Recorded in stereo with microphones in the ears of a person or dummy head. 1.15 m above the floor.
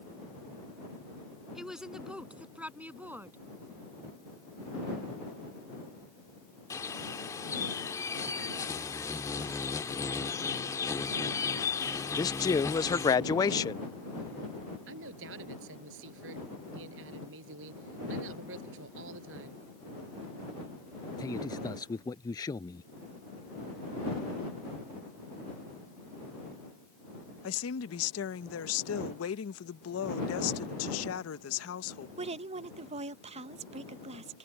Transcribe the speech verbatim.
He was in the boat that brought me aboard. This June was her graduation. "I'm no doubt of it," said Miss Seaford. Ian added amazingly, "I'm out for birth control all the time." "Say it is thus with what you show me." "I seem to be staring there still, waiting for the blow destined to shatter this household." "Would anyone at the royal palace break a glass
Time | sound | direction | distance
1.6 | a woman speaking | centre (ahead or behind) | ?
6.7 | a bird | 15° left (ahead or behind) | ?
12.2 | a man speaking | 25° left (ahead or behind) | ?
14.9 | a man speaking | 75° right (ahead or behind) | ?
21.2 | a man speaking | 20° left (ahead or behind) | ?
27.4 | a woman speaking | 80° left | ?
32.2 | a woman speaking | 35° right (ahead or behind) | ?